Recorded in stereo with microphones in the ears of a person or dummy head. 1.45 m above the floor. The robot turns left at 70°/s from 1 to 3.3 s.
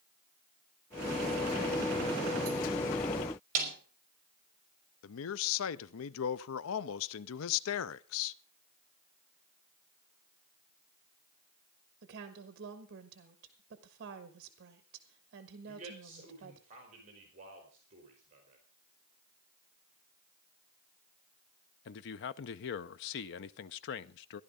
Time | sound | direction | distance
3.5 | a snare drum | 45° right (ahead or behind) | 5 m
5.0 | a man speaking | 85° left | 0.6 m
12.0 | a woman speaking | 60° right (ahead or behind) | 1.4 m
15.7 | a man speaking | 45° right (ahead or behind) | 3.5 m
21.9 | a man speaking | 65° left (ahead or behind) | 0.6 m